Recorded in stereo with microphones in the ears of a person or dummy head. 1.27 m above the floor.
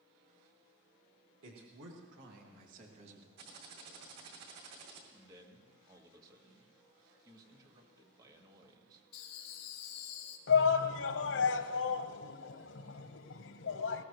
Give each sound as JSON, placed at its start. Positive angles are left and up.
{"t": 1.4, "sound": "a man speaking", "side_deg": -75, "distance_m": 2.0}
{"t": 3.4, "sound": "typing on a keyboard", "side_deg": -60, "distance_m": 2.5}
{"t": 5.1, "sound": "a man speaking", "side_deg": -25, "distance_m": 2.0}
{"t": 9.1, "sound": "laughter", "side_deg": 40, "distance_m": 3.5}
{"t": 10.5, "sound": "a shout", "side_deg": 70, "distance_m": 1.1}